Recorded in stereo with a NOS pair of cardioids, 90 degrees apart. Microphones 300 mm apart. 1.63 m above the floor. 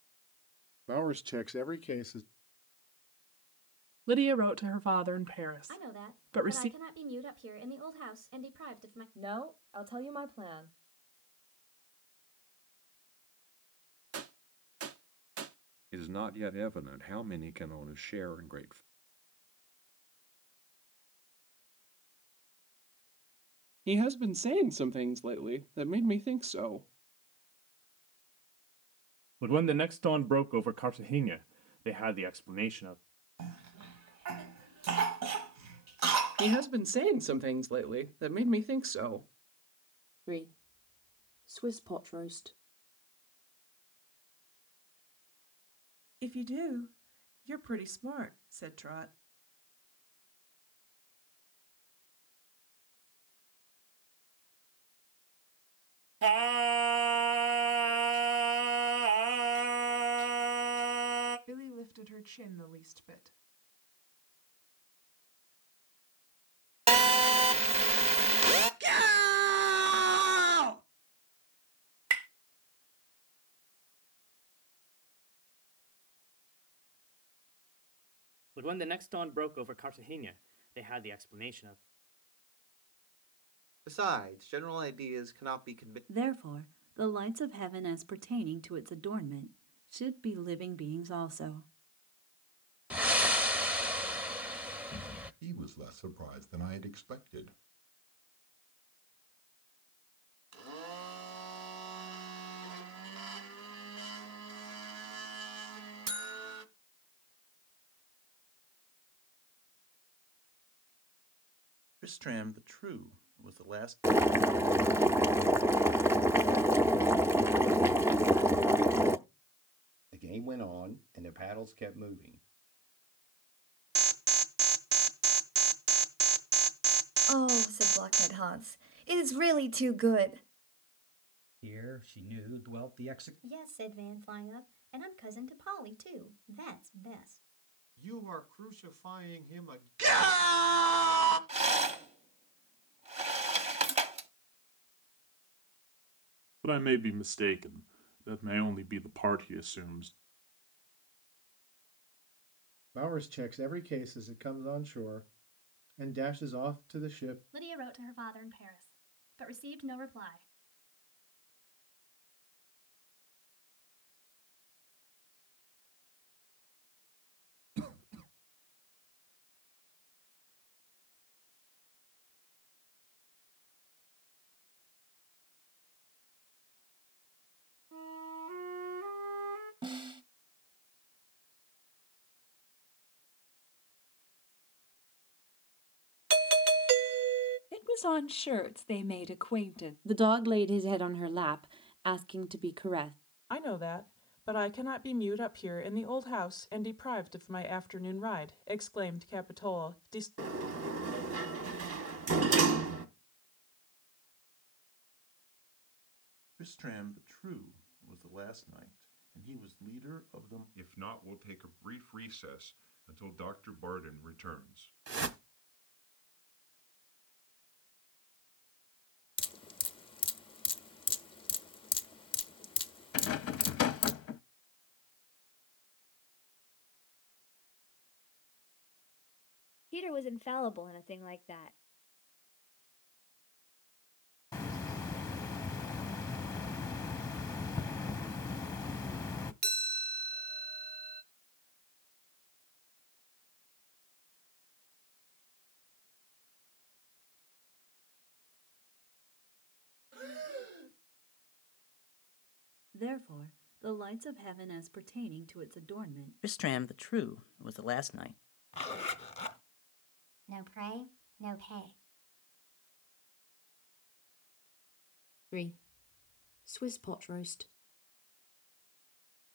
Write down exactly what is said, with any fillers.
Bowers checks every case. As... Lydia wrote to her father in Paris. I know that, but, but I cannot be mute up here in the old house and deprived of my... No, I'll tell you my plan. It is not yet evident how many can own a share in Great... He has been saying some things lately that made me think so. But when the next dawn broke over Cartagena, they had the explanation of... He has been saying some things lately that made me think so. Three. Swiss pot roast. If you do, you're pretty smart, said Trot. Billy lifted her chin the least bit. But when the next dawn broke over Cartagena, they had the explanation of... Besides, general ideas cannot be convinced. Therefore, the lights of heaven as pertaining to its adornment should be living beings also. He was less surprised than I had expected. Tristram the True was the last... The game went on, and the paddles kept moving. Oh, said Blockhead Hans, it is really too good. Here, she knew, dwelt the exec... Yes, said Van, flying up, and I'm cousin to Polly, too. That's best. You are crucifying him again. But I may be mistaken. That may only be the part he assumes. Bowers checks every case as it comes on shore and dashes off to the ship. Lydia wrote to her father in Paris, but received no reply. Was on shirts they made acquaintance. The dog laid his head on her lap, asking to be caressed. I know that, but I cannot be mute up here in the old house and deprived of my afternoon ride, exclaimed Capitola. Dis- Tristram the True was the last knight, and he was leader of them. If not, we'll take a brief recess until Doctor Barden returns. Peter was infallible in a thing like that. Therefore, the lights of heaven as pertaining to its adornment. Tristram the True was the last knight. No pray, no pay. Three. Swiss pot roast.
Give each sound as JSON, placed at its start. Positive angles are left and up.
{"t": 0.9, "sound": "a man speaking", "azimuth_deg": -40, "distance_m": 0.6}
{"t": 4.1, "sound": "a woman speaking", "azimuth_deg": -55, "distance_m": 0.6}
{"t": 5.7, "sound": "a woman speaking", "azimuth_deg": -60, "distance_m": 1.2}
{"t": 9.2, "sound": "a woman speaking", "azimuth_deg": -20, "distance_m": 0.8}
{"t": 14.1, "sound": "a gunshot", "azimuth_deg": -55, "distance_m": 0.7}
{"t": 15.9, "sound": "a man speaking", "azimuth_deg": -40, "distance_m": 0.5}
{"t": 23.9, "sound": "a woman speaking", "azimuth_deg": -25, "distance_m": 0.6}
{"t": 29.4, "sound": "a man speaking", "azimuth_deg": -65, "distance_m": 0.6}
{"t": 33.4, "sound": "a cough", "azimuth_deg": -70, "distance_m": 1.5}
{"t": 36.4, "sound": "a woman speaking", "azimuth_deg": -45, "distance_m": 0.9}
{"t": 40.3, "sound": "a woman speaking", "azimuth_deg": -20, "distance_m": 0.6}
{"t": 46.2, "sound": "a woman speaking", "azimuth_deg": -45, "distance_m": 1.0}
{"t": 56.2, "sound": "singing", "azimuth_deg": -50, "distance_m": 1.2}
{"t": 61.5, "sound": "a woman speaking", "azimuth_deg": -65, "distance_m": 1.5}
{"t": 66.9, "sound": "a phone buzzing", "azimuth_deg": -20, "distance_m": 0.8}
{"t": 68.8, "sound": "a scream", "azimuth_deg": -40, "distance_m": 0.8}
{"t": 72.1, "sound": "tapping", "azimuth_deg": -65, "distance_m": 1.1}
{"t": 78.6, "sound": "a man speaking", "azimuth_deg": -30, "distance_m": 0.7}
{"t": 83.9, "sound": "a man speaking", "azimuth_deg": -65, "distance_m": 1.1}
{"t": 86.1, "sound": "a woman speaking", "azimuth_deg": -65, "distance_m": 0.9}
{"t": 92.9, "sound": "breathing", "azimuth_deg": -5, "distance_m": 0.8}
{"t": 95.4, "sound": "a man speaking", "azimuth_deg": -65, "distance_m": 1.3}
{"t": 100.5, "sound": "a blender", "azimuth_deg": -70, "distance_m": 1.6}
{"t": 106.1, "sound": "a buzzer", "azimuth_deg": -60, "distance_m": 1.3}
{"t": 112.0, "sound": "a man speaking", "azimuth_deg": -45, "distance_m": 0.9}
{"t": 114.0, "sound": "boiling", "azimuth_deg": -10, "distance_m": 0.6}
{"t": 120.1, "sound": "a man speaking", "azimuth_deg": -40, "distance_m": 0.9}
{"t": 124.0, "sound": "an alarm", "azimuth_deg": -50, "distance_m": 1.0}
{"t": 127.3, "sound": "a woman speaking", "azimuth_deg": -50, "distance_m": 1.0}
{"t": 131.6, "sound": "a man speaking", "azimuth_deg": -50, "distance_m": 1.1}
{"t": 133.4, "sound": "a woman speaking", "azimuth_deg": -65, "distance_m": 1.3}
{"t": 138.0, "sound": "a man speaking", "azimuth_deg": -65, "distance_m": 1.5}
{"t": 140.0, "sound": "a scream", "azimuth_deg": -65, "distance_m": 1.4}
{"t": 141.5, "sound": "a rattle", "azimuth_deg": -25, "distance_m": 0.9}
{"t": 146.6, "sound": "a man speaking", "azimuth_deg": -40, "distance_m": 0.7}
{"t": 152.9, "sound": "a man speaking", "azimuth_deg": -45, "distance_m": 1.0}
{"t": 157.5, "sound": "a woman speaking", "azimuth_deg": -55, "distance_m": 1.2}
{"t": 167.8, "sound": "a cough", "azimuth_deg": -60, "distance_m": 0.7}
{"t": 177.9, "sound": "a flute", "azimuth_deg": -70, "distance_m": 0.8}
{"t": 179.8, "sound": "a snare drum", "azimuth_deg": -15, "distance_m": 0.9}
{"t": 186.3, "sound": "a doorbell", "azimuth_deg": -60, "distance_m": 1.0}
{"t": 187.7, "sound": "a woman speaking", "azimuth_deg": 20, "distance_m": 0.6}
{"t": 190.1, "sound": "a woman speaking", "azimuth_deg": -20, "distance_m": 0.6}
{"t": 193.5, "sound": "a woman speaking", "azimuth_deg": 15, "distance_m": 0.8}
{"t": 200.4, "sound": "a sliding door", "azimuth_deg": -60, "distance_m": 1.3}
{"t": 206.6, "sound": "a man speaking", "azimuth_deg": -60, "distance_m": 1.3}
{"t": 210.8, "sound": "a man speaking", "azimuth_deg": -70, "distance_m": 1.6}
{"t": 215.1, "sound": "a whoosh", "azimuth_deg": -55, "distance_m": 1.2}
{"t": 219.4, "sound": "dripping", "azimuth_deg": 20, "distance_m": 0.5}
{"t": 223.1, "sound": "a rattle", "azimuth_deg": 55, "distance_m": 0.6}
{"t": 229.9, "sound": "a woman speaking", "azimuth_deg": 25, "distance_m": 0.6}
{"t": 234.5, "sound": "a hiss", "azimuth_deg": 15, "distance_m": 1.0}
{"t": 239.6, "sound": "a chime", "azimuth_deg": -35, "distance_m": 0.7}
{"t": 250.1, "sound": "breathing", "azimuth_deg": -55, "distance_m": 1.1}
{"t": 252.9, "sound": "a woman speaking", "azimuth_deg": -50, "distance_m": 0.9}
{"t": 256.4, "sound": "a man speaking", "azimuth_deg": 50, "distance_m": 0.5}
{"t": 258.7, "sound": "a zipper", "azimuth_deg": 20, "distance_m": 1.0}
{"t": 260.5, "sound": "a woman speaking", "azimuth_deg": -70, "distance_m": 1.5}
{"t": 265.5, "sound": "a woman speaking", "azimuth_deg": 30, "distance_m": 0.9}